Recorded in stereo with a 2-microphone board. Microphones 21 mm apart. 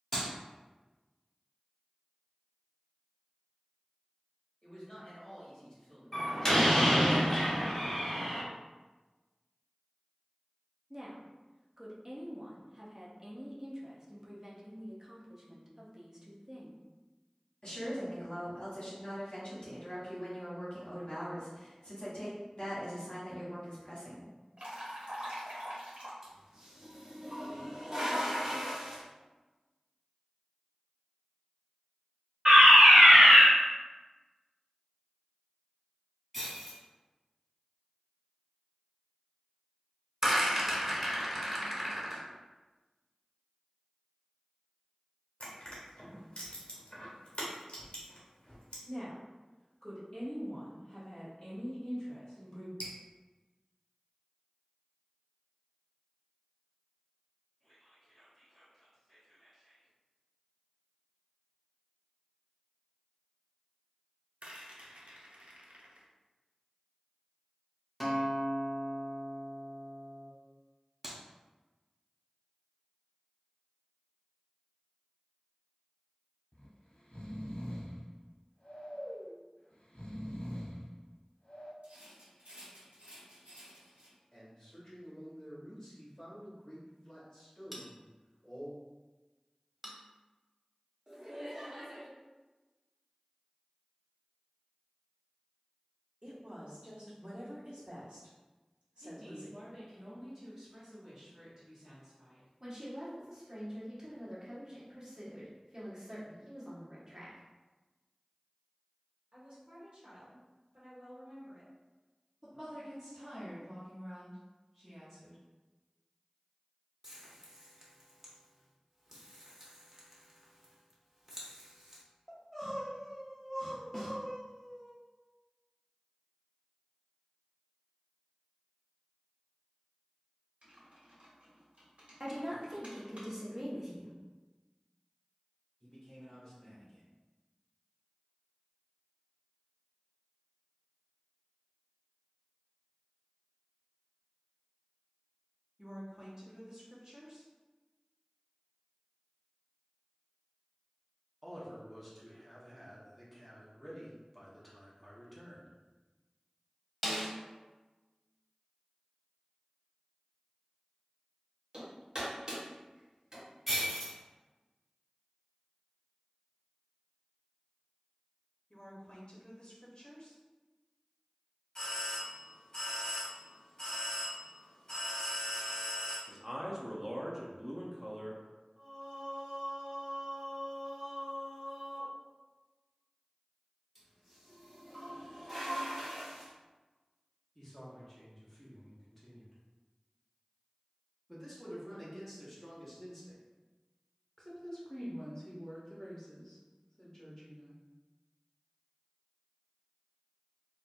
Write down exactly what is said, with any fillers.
It was not at all easy to fill the Now, could anyone have had any interest in preventing the accomplishment of these two things? Sure thing, Nicolo, else I should not have ventured to interrupt you when you are working out of hours, since I take that as a sign that your work is pressing. Now, could anyone have had any interest in pre- And searching among their roots, he found a great flat stone. All It was just whatever is best, said Indeed, Lizzie. Barney can only to express a wish for it to be satisfied. When she left with the stranger, he took another coach and pursued, feeling certain he was on the right track. I was quite a child, but I well remember it. But Mother gets tired walking around, she answered. I do not think he could disagree with you. He became an honest man again. You are acquainted with the scriptures? Oliver was to have had the cabin ready by the time I returned. You are acquainted with the scriptures? His eyes were large and blue in color. He saw my change of feeling and continued. But this would have run against their strongest instinct. Except those green ones he wore at the races, said Georgina.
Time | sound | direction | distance
0.1 | a clap | 15° left (ahead or behind) | 1.6 m
4.6 | a man speaking | 45° left (ahead or behind) | 1.9 m
6.1 | a door slam | 25° left (ahead or behind) | 1.0 m
10.9 | a woman speaking | 20° right (ahead or behind) | 0.6 m
17.6 | a woman speaking | 50° left (ahead or behind) | 1.3 m
24.6 | dripping | 50° right (ahead or behind) | 1.1 m
26.2 | a toilet flushing | 25° right (ahead or behind) | 0.8 m
32.5 | a fire alarm | 35° right (ahead or behind) | 1.7 m
36.3 | breaking glass | 5° right (ahead or behind) | 1.7 m
40.2 | a rattle | 20° right (ahead or behind) | 0.9 m
45.4 | crushing | 60° left (ahead or behind) | 1.0 m
48.9 | a woman speaking | 30° left (ahead or behind) | 1.7 m
52.8 | dripping | 75° left (ahead or behind) | 0.9 m
57.6 | whispering | 5° right (ahead or behind) | 1.2 m
64.4 | a rattle | 75° right (ahead or behind) | 0.6 m
68.0 | a guitar | centre (ahead or behind) | 0.6 m
71.0 | a clap | 15° right (ahead or behind) | 0.5 m
76.5 | snoring | 65° left (ahead or behind) | 0.6 m
81.8 | a rattle | 75° right (ahead or behind) | 1.3 m
84.3 | a man speaking | 40° left (ahead or behind) | 1.8 m
87.7 | a bell | 15° right (ahead or behind) | 0.7 m
91.1 | laughter | 35° right (ahead or behind) | 1.1 m
96.2 | a woman speaking | 65° right (ahead or behind) | 1.4 m
99.0 | a woman speaking | 20° right (ahead or behind) | 1.2 m
102.6 | a woman speaking | 30° right (ahead or behind) | 1.0 m
109.3 | a woman speaking | 65° right (ahead or behind) | 1.4 m
112.4 | a woman speaking | centre (ahead or behind) | 1.2 m
117.0 | frying | 25° right (ahead or behind) | 0.8 m
122.3 | crying | 10° left (ahead or behind) | 0.7 m
123.9 | a snare drum | 25° left (ahead or behind) | 1.3 m
130.6 | typing on a keyboard | 80° right | 1.4 m
132.2 | a woman speaking | 20° right (ahead or behind) | 0.9 m
135.8 | a man speaking | 35° left (ahead or behind) | 1.7 m
145.8 | a woman speaking | 30° right (ahead or behind) | 0.9 m
151.4 | a man speaking | centre (ahead or behind) | 1.0 m
157.0 | a snare drum | 5° left (ahead or behind) | 0.7 m
161.7 | hammering | 30° right (ahead or behind) | 1.3 m
163.7 | breaking glass | centre (ahead or behind) | 1.3 m
168.7 | a woman speaking | 45° left (ahead or behind) | 0.9 m
171.8 | a doorbell | 25° left (ahead or behind) | 1.0 m
176.3 | a man speaking | 20° right (ahead or behind) | 0.5 m
178.8 | singing | 15° right (ahead or behind) | 1.0 m
183.9 | a toilet flushing | 10° right (ahead or behind) | 1.0 m
187.6 | a man speaking | 10° left (ahead or behind) | 1.2 m
191.3 | a man speaking | 10° left (ahead or behind) | 1.1 m
194.4 | a woman speaking | 20° left (ahead or behind) | 0.7 m